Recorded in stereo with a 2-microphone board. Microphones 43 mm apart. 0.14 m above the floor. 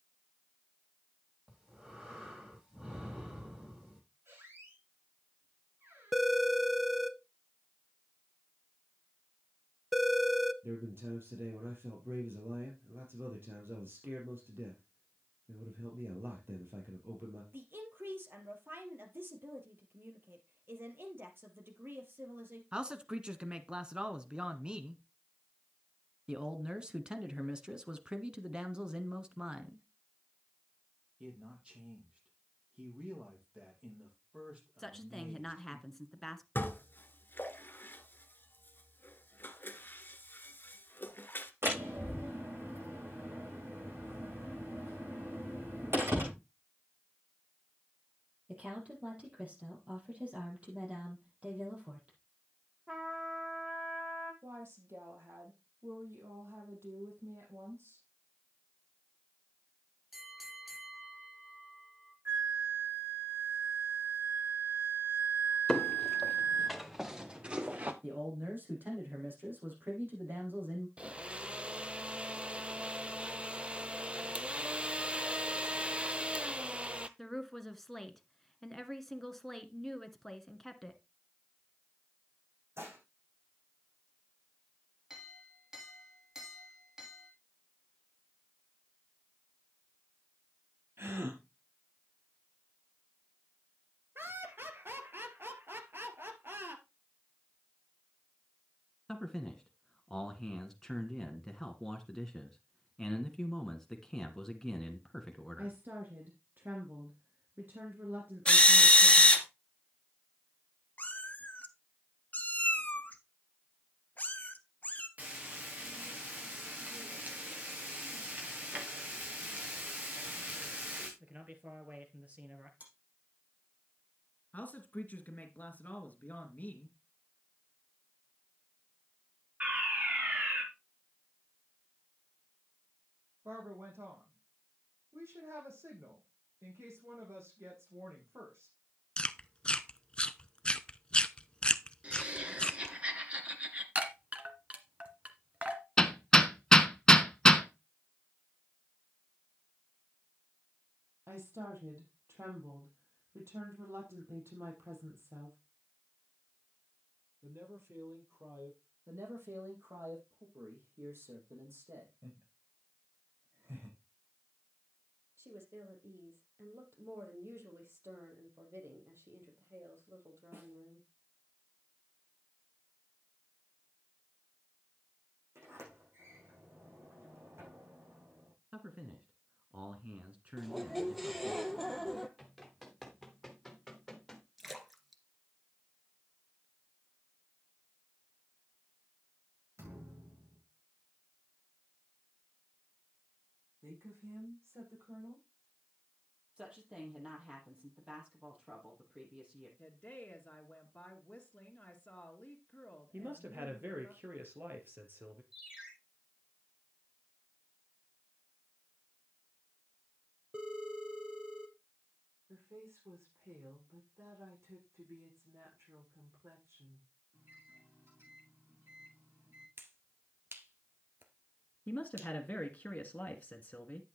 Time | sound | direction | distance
1.5 | breathing | 20° right (ahead or behind) | 6 m
4.2 | a squeak | 65° right (ahead or behind) | 8.5 m
6.1 | a phone ringing | centre (ahead or behind) | 0.6 m
10.6 | a man speaking | 60° right (ahead or behind) | 3.5 m
17.5 | a woman speaking | 55° right (ahead or behind) | 3 m
22.7 | a man speaking | 20° right (ahead or behind) | 1.1 m
26.3 | a man speaking | 20° right (ahead or behind) | 1.1 m
31.2 | a man speaking | 20° right (ahead or behind) | 4.5 m
34.8 | a woman speaking | 5° left (ahead or behind) | 1.4 m
36.5 | dishes clattering | 50° left (ahead or behind) | 1.5 m
41.6 | a door slam | 65° right (ahead or behind) | 10 m
48.5 | a woman speaking | 30° right (ahead or behind) | 5 m
52.9 | a trumpet | 15° right (ahead or behind) | 2.5 m
54.4 | a woman speaking | 70° right (ahead or behind) | 4.5 m
60.1 | a bell | 5° right (ahead or behind) | 2.0 m
62.2 | a flute | 55° right (ahead or behind) | 2 m
65.7 | footsteps | 15° left (ahead or behind) | 2 m
68.0 | a man speaking | 45° right (ahead or behind) | 6 m
71.0 | a blender | 25° right (ahead or behind) | 0.6 m
77.2 | a woman speaking | 5° left (ahead or behind) | 1.4 m
82.8 | dishes clattering | 80° right | 5.5 m
85.1 | a clink | 10° right (ahead or behind) | 4 m
91.0 | a gasp | 65° right (ahead or behind) | 2.5 m
94.2 | laughter | 55° right (ahead or behind) | 2.5 m
99.1 | a man speaking | 10° left (ahead or behind) | 1.4 m
105.6 | a woman speaking | 45° right (ahead or behind) | 2.5 m
108.5 | a drill | 20° left (ahead or behind) | 2 m
111.0 | a cat meowing | 40° left (ahead or behind) | 1.0 m
115.2 | frying | 35° right (ahead or behind) | 3 m
121.2 | a man speaking | 35° right (ahead or behind) | 2.5 m
122.8 | chewing | 40° right (ahead or behind) | 6.5 m
124.5 | a man speaking | 40° left (ahead or behind) | 2.5 m
129.6 | a fire alarm | 35° right (ahead or behind) | 3.5 m
133.4 | a woman speaking | 75° right (ahead or behind) | 7 m
139.2 | chewing | 25° left (ahead or behind) | 0.6 m
142.0 | laughter | 30° right (ahead or behind) | 2.5 m
143.9 | a chime | 30° right (ahead or behind) | 1.8 m
146.0 | hammering | 20° left (ahead or behind) | 1.1 m
151.3 | a woman speaking | 70° right (ahead or behind) | 4.5 m
157.4 | a man speaking | 60° right (ahead or behind) | 4 m
159.1 | a man speaking | 75° right (ahead or behind) | 6 m
162.2 | laughter | 65° right (ahead or behind) | 6.5 m
165.4 | a woman speaking | 70° right (ahead or behind) | 3.5 m
170.5 | a snare drum | 65° right (ahead or behind) | 9 m
175.6 | a sliding door | 75° right (ahead or behind) | 7.5 m
178.7 | a man speaking | 35° right (ahead or behind) | 1.6 m
180.6 | a squeak | centre (ahead or behind) | 1.3 m
182.4 | running footsteps | centre (ahead or behind) | 4 m
184.6 | a splash | centre (ahead or behind) | 1.6 m
189.8 | a thud | 85° right | 7.5 m
193.8 | a woman speaking | 80° right | 7 m
196.6 | a woman speaking | 20° right (ahead or behind) | 5 m
199.8 | a woman speaking | 25° left (ahead or behind) | 2 m
203.1 | a man speaking | 50° right (ahead or behind) | 3 m
205.5 | a ringtone | 15° right (ahead or behind) | 5 m
210.5 | a phone ringing | 30° right (ahead or behind) | 2.5 m
212.5 | a woman speaking | 80° right | 8.5 m
217.3 | a microwave | 65° right (ahead or behind) | 10 m
219.8 | a finger snap | 55° right (ahead or behind) | 1.6 m
221.9 | a man speaking | 35° left (ahead or behind) | 1.3 m